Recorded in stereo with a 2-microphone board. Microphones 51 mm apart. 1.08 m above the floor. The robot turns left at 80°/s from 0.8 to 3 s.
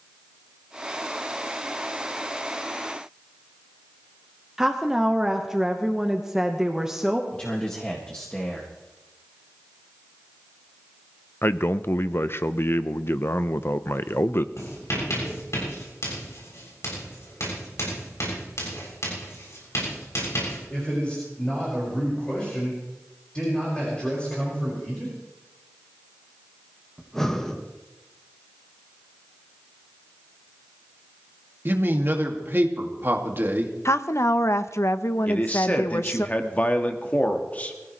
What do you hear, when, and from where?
4.6 s a woman speaking: 10° right (ahead or behind), 1.1 m
7.3 s a man speaking: 20° left (ahead or behind), 1.8 m
11.4 s a man speaking: 50° left (ahead or behind), 0.6 m
14.6 s writing: 70° left (ahead or behind), 7 m
20.7 s a man speaking: 20° left (ahead or behind), 5 m
27.0 s breathing: 5° left (ahead or behind), 1.5 m
31.6 s a man speaking: 50° right (ahead or behind), 2 m
33.9 s a woman speaking: 70° left (ahead or behind), 0.8 m
35.3 s a man speaking: 35° left (ahead or behind), 1.5 m